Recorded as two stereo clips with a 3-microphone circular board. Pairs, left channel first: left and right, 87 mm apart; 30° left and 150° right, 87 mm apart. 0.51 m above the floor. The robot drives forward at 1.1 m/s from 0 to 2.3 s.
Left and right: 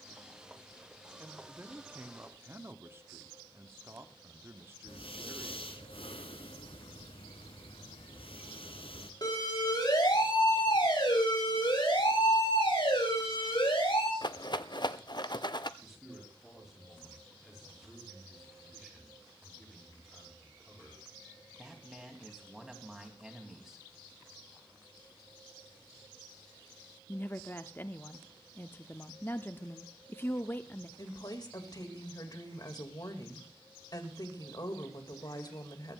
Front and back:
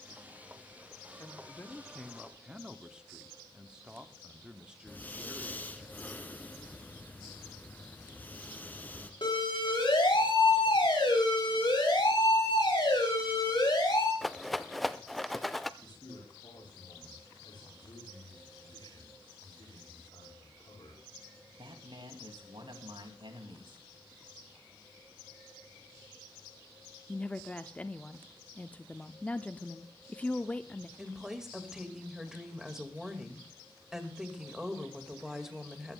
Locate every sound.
1.2 s a man speaking: 20° right, 1.6 m; by 5.9 s 80° right, 1.0 m
4.9 s breathing: 100° left, 1.4 m
9.2 s a siren: 50° left, 4 m; by 14.1 s 70° left, 7 m
14.2 s a rattle: 120° left, 0.7 m
15.8 s a man speaking: 5° right, 6.5 m
21.6 s a man speaking: 175° right, 3.5 m
27.1 s a woman speaking: 80° left, 0.7 m
31.0 s a woman speaking: 130° left, 2.5 m